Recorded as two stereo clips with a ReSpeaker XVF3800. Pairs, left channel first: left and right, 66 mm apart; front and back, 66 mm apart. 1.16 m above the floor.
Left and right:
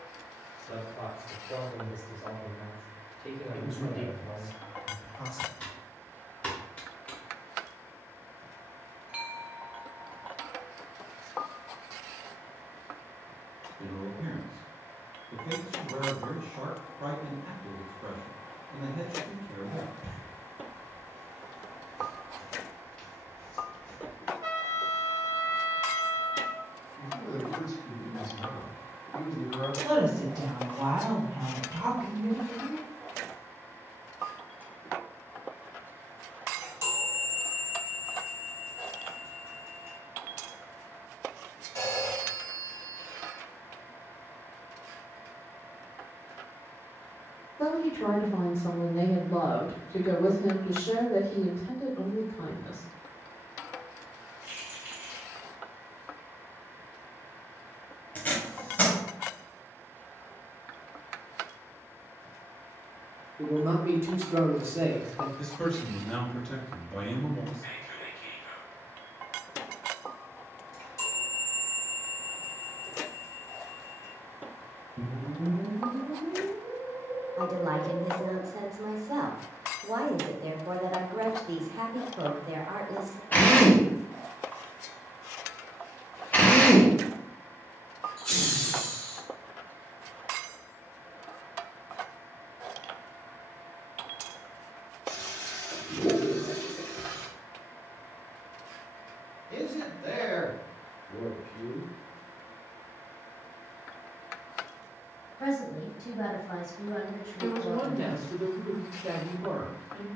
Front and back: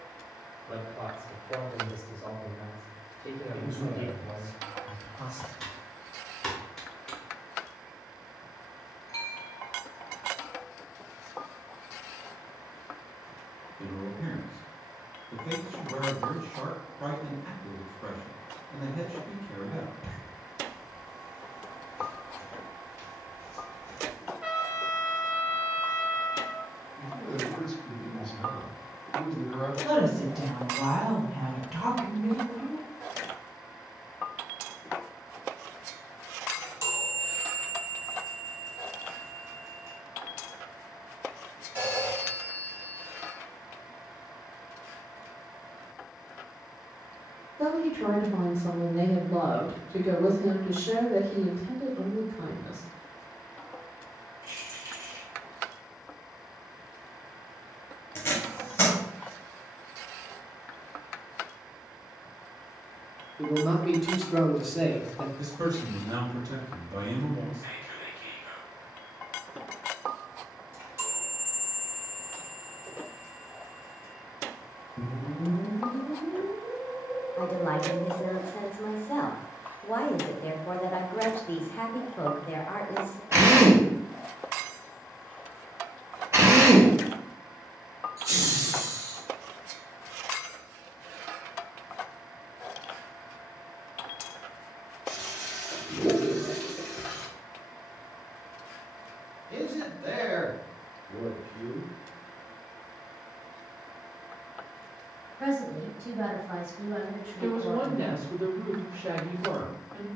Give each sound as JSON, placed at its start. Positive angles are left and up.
{"t": 0.7, "sound": "a man speaking", "azimuth_deg": 125, "distance_m": 1.8}
{"t": 3.5, "sound": "a man speaking", "azimuth_deg": 180, "distance_m": 0.9}
{"t": 5.6, "sound": "typing on a keyboard", "azimuth_deg": 70, "distance_m": 0.7}
{"t": 9.1, "sound": "a bell", "azimuth_deg": -20, "distance_m": 0.5}
{"t": 13.8, "sound": "a man speaking", "azimuth_deg": -100, "distance_m": 0.8}
{"t": 20.0, "sound": "footsteps", "azimuth_deg": -85, "distance_m": 1.4}
{"t": 24.4, "sound": "a trumpet", "azimuth_deg": -110, "distance_m": 0.6}
{"t": 27.0, "sound": "a man speaking", "azimuth_deg": 90, "distance_m": 1.4}
{"t": 29.8, "sound": "a woman speaking", "azimuth_deg": -95, "distance_m": 1.0}
{"t": 36.6, "sound": "a chime", "azimuth_deg": -140, "distance_m": 1.1}
{"t": 41.8, "sound": "a phone ringing", "azimuth_deg": 120, "distance_m": 1.8}
{"t": 47.6, "sound": "a woman speaking", "azimuth_deg": 130, "distance_m": 1.7}
{"t": 54.4, "sound": "keys jangling", "azimuth_deg": -150, "distance_m": 1.1}
{"t": 58.1, "sound": "tape being pulled", "azimuth_deg": 35, "distance_m": 0.6}
{"t": 63.4, "sound": "a man speaking", "azimuth_deg": -90, "distance_m": 0.7}
{"t": 65.4, "sound": "a man speaking", "azimuth_deg": 170, "distance_m": 0.9}
{"t": 67.5, "sound": "whispering", "azimuth_deg": 130, "distance_m": 1.3}
{"t": 70.7, "sound": "a chime", "azimuth_deg": 125, "distance_m": 1.8}
{"t": 75.0, "sound": "a whoosh", "azimuth_deg": -30, "distance_m": 0.6}
{"t": 77.4, "sound": "a woman speaking", "azimuth_deg": -60, "distance_m": 0.6}
{"t": 83.3, "sound": "a drill", "azimuth_deg": 145, "distance_m": 0.5}
{"t": 88.2, "sound": "laughter", "azimuth_deg": 170, "distance_m": 1.2}
{"t": 95.1, "sound": "a toilet flushing", "azimuth_deg": 90, "distance_m": 1.6}
{"t": 99.5, "sound": "a man speaking", "azimuth_deg": 115, "distance_m": 1.5}
{"t": 105.4, "sound": "a woman speaking", "azimuth_deg": 110, "distance_m": 1.8}
{"t": 107.4, "sound": "a woman speaking", "azimuth_deg": -130, "distance_m": 0.9}